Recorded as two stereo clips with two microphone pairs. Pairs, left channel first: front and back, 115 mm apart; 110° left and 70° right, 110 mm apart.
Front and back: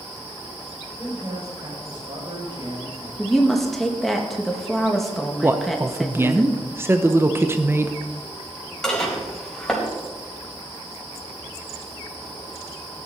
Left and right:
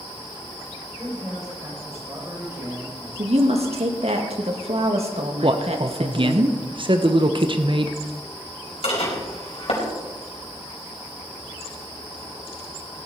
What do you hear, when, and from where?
1.0 s a man speaking: 125° right, 7.5 m; by 3.1 s 145° right, 6.5 m
3.2 s a woman speaking: 90° right, 2 m
5.4 s a man speaking: 115° right, 0.8 m
8.8 s dishes clattering: 85° left, 4 m